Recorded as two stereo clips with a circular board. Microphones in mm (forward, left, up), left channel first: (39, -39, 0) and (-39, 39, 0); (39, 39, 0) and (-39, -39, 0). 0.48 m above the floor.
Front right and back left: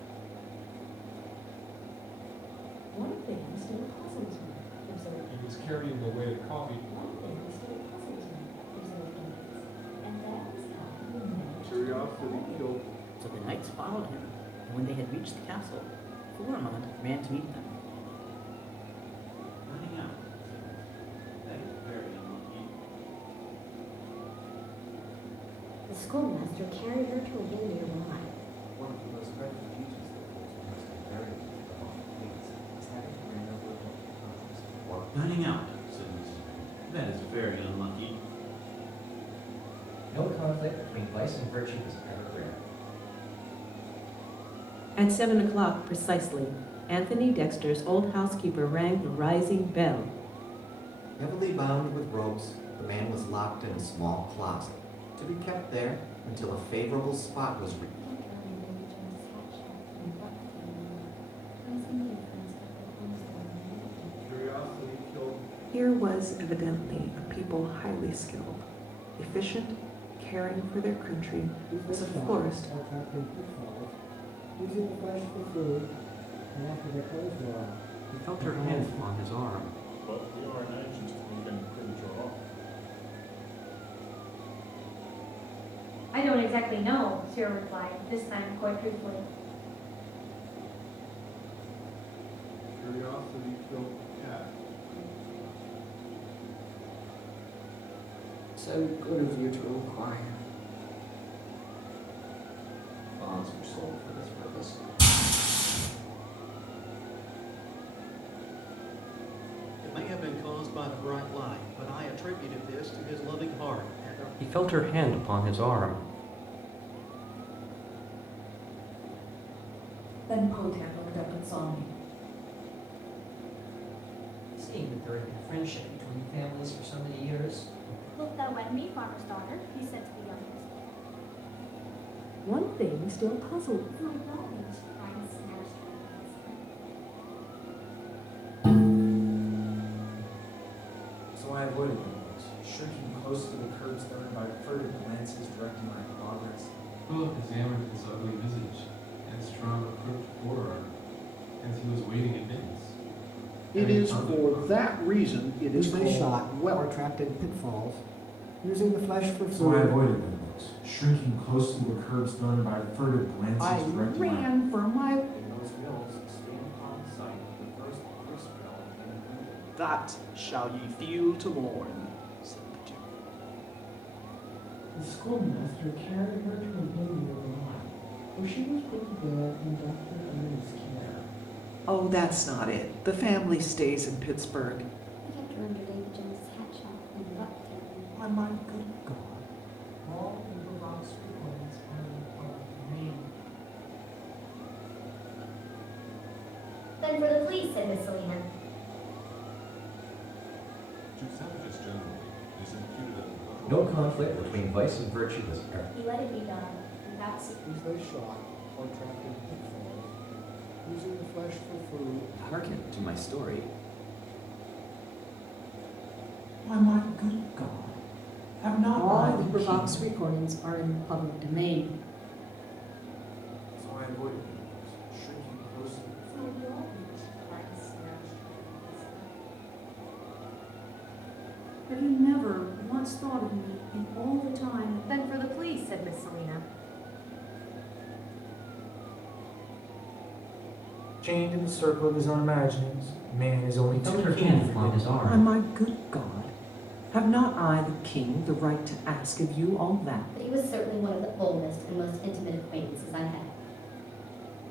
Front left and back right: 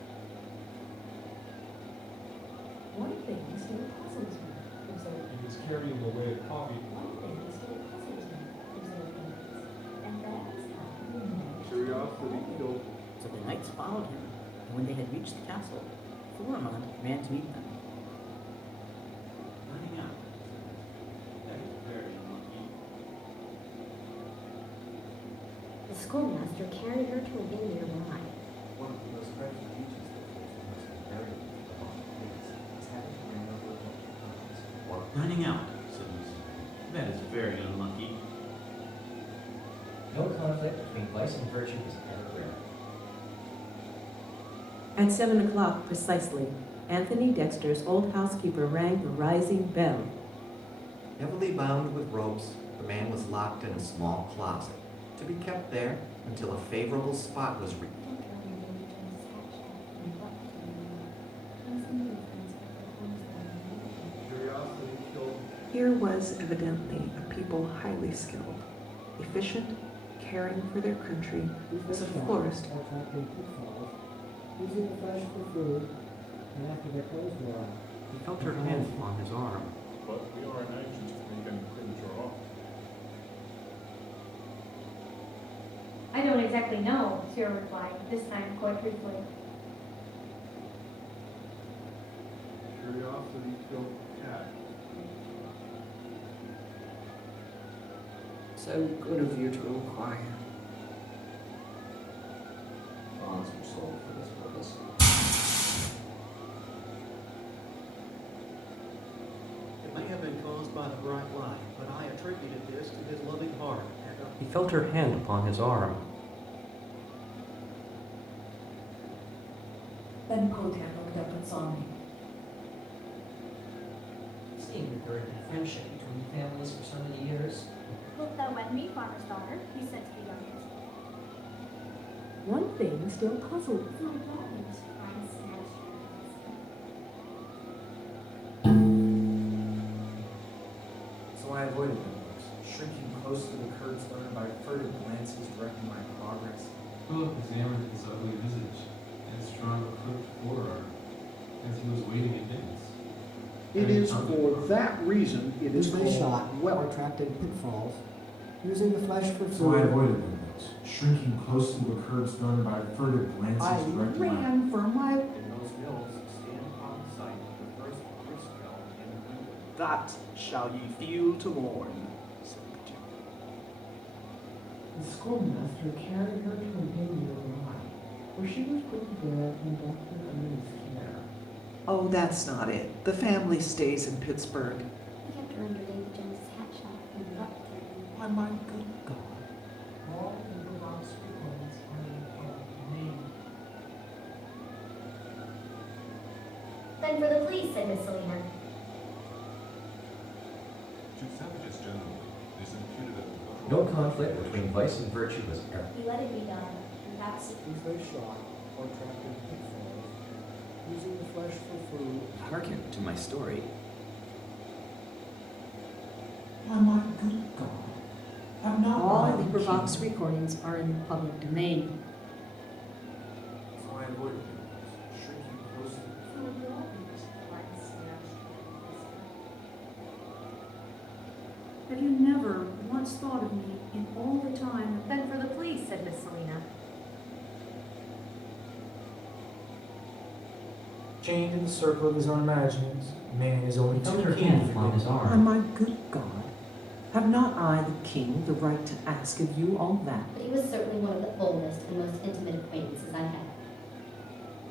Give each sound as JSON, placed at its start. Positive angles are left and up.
{"t": 2.9, "sound": "a woman speaking", "azimuth_deg": -10, "distance_m": 2.0}
{"t": 5.3, "sound": "a man speaking", "azimuth_deg": 50, "distance_m": 3.5}
{"t": 6.9, "sound": "a woman speaking", "azimuth_deg": -15, "distance_m": 2.5}
{"t": 11.6, "sound": "a man speaking", "azimuth_deg": -80, "distance_m": 0.7}
{"t": 13.2, "sound": "a man speaking", "azimuth_deg": 80, "distance_m": 0.7}
{"t": 19.7, "sound": "a man speaking", "azimuth_deg": 25, "distance_m": 3.5}
{"t": 25.9, "sound": "a woman speaking", "azimuth_deg": 85, "distance_m": 0.8}
{"t": 28.8, "sound": "a man speaking", "azimuth_deg": 5, "distance_m": 2.5}
{"t": 35.1, "sound": "a man speaking", "azimuth_deg": 100, "distance_m": 1.3}
{"t": 40.1, "sound": "a man speaking", "azimuth_deg": 15, "distance_m": 3.5}
{"t": 45.0, "sound": "a woman speaking", "azimuth_deg": -110, "distance_m": 0.9}
{"t": 51.2, "sound": "a man speaking", "azimuth_deg": -55, "distance_m": 1.4}
{"t": 58.0, "sound": "a woman speaking", "azimuth_deg": 0, "distance_m": 1.9}
{"t": 64.2, "sound": "a man speaking", "azimuth_deg": 20, "distance_m": 2.5}
{"t": 65.7, "sound": "a woman speaking", "azimuth_deg": 100, "distance_m": 0.7}
{"t": 71.7, "sound": "a man speaking", "azimuth_deg": 65, "distance_m": 2.5}
{"t": 78.1, "sound": "a man speaking", "azimuth_deg": 170, "distance_m": 0.9}
{"t": 80.1, "sound": "a man speaking", "azimuth_deg": -10, "distance_m": 1.3}
{"t": 86.1, "sound": "a woman speaking", "azimuth_deg": 20, "distance_m": 3.0}
{"t": 92.7, "sound": "a man speaking", "azimuth_deg": -60, "distance_m": 2.5}
{"t": 98.6, "sound": "a man speaking", "azimuth_deg": -45, "distance_m": 1.2}
{"t": 103.2, "sound": "a man speaking", "azimuth_deg": 55, "distance_m": 2.5}
{"t": 105.0, "sound": "frying", "azimuth_deg": -5, "distance_m": 2.5}
{"t": 109.8, "sound": "a man speaking", "azimuth_deg": -130, "distance_m": 1.1}
{"t": 114.4, "sound": "a man speaking", "azimuth_deg": -165, "distance_m": 0.7}
{"t": 120.3, "sound": "a woman speaking", "azimuth_deg": 20, "distance_m": 2.5}
{"t": 124.6, "sound": "a man speaking", "azimuth_deg": 15, "distance_m": 3.5}
{"t": 128.2, "sound": "a woman speaking", "azimuth_deg": 0, "distance_m": 1.1}
{"t": 132.4, "sound": "a woman speaking", "azimuth_deg": -95, "distance_m": 0.9}
{"t": 133.9, "sound": "a woman speaking", "azimuth_deg": 30, "distance_m": 3.5}
{"t": 138.6, "sound": "a piano", "azimuth_deg": 70, "distance_m": 3.5}
{"t": 141.4, "sound": "a man speaking", "azimuth_deg": -70, "distance_m": 1.8}
{"t": 147.1, "sound": "a man speaking", "azimuth_deg": 35, "distance_m": 3.5}
{"t": 153.7, "sound": "a man speaking", "azimuth_deg": 20, "distance_m": 0.8}
{"t": 155.8, "sound": "a man speaking", "azimuth_deg": -160, "distance_m": 0.9}
{"t": 159.5, "sound": "a man speaking", "azimuth_deg": 30, "distance_m": 4.0}
{"t": 163.6, "sound": "a woman speaking", "azimuth_deg": -110, "distance_m": 0.9}
{"t": 165.3, "sound": "a man speaking", "azimuth_deg": -20, "distance_m": 1.7}
{"t": 169.8, "sound": "a woman speaking", "azimuth_deg": 60, "distance_m": 0.7}
{"t": 174.9, "sound": "a woman speaking", "azimuth_deg": -30, "distance_m": 1.7}
{"t": 181.9, "sound": "a woman speaking", "azimuth_deg": 10, "distance_m": 0.7}
{"t": 185.2, "sound": "a woman speaking", "azimuth_deg": -55, "distance_m": 1.4}
{"t": 188.1, "sound": "a woman speaking", "azimuth_deg": 130, "distance_m": 0.8}
{"t": 190.0, "sound": "a woman speaking", "azimuth_deg": 25, "distance_m": 4.0}
{"t": 197.0, "sound": "a woman speaking", "azimuth_deg": -10, "distance_m": 3.0}
{"t": 201.2, "sound": "a man speaking", "azimuth_deg": 95, "distance_m": 1.2}
{"t": 203.7, "sound": "a man speaking", "azimuth_deg": 90, "distance_m": 1.4}
{"t": 205.9, "sound": "a woman speaking", "azimuth_deg": 30, "distance_m": 1.7}
{"t": 207.6, "sound": "a man speaking", "azimuth_deg": -175, "distance_m": 0.8}
{"t": 212.3, "sound": "a man speaking", "azimuth_deg": -55, "distance_m": 0.8}
{"t": 216.6, "sound": "a woman speaking", "azimuth_deg": 55, "distance_m": 3.0}
{"t": 219.0, "sound": "a woman speaking", "azimuth_deg": 130, "distance_m": 0.9}
{"t": 223.8, "sound": "a man speaking", "azimuth_deg": -10, "distance_m": 1.0}
{"t": 226.2, "sound": "a woman speaking", "azimuth_deg": -105, "distance_m": 2.0}
{"t": 231.9, "sound": "a woman speaking", "azimuth_deg": 110, "distance_m": 1.3}
{"t": 235.1, "sound": "a woman speaking", "azimuth_deg": 175, "distance_m": 0.8}
{"t": 241.2, "sound": "a man speaking", "azimuth_deg": -110, "distance_m": 1.4}
{"t": 243.9, "sound": "a man speaking", "azimuth_deg": 0, "distance_m": 3.0}
{"t": 245.2, "sound": "a woman speaking", "azimuth_deg": -95, "distance_m": 0.7}
{"t": 250.3, "sound": "a woman speaking", "azimuth_deg": 20, "distance_m": 2.5}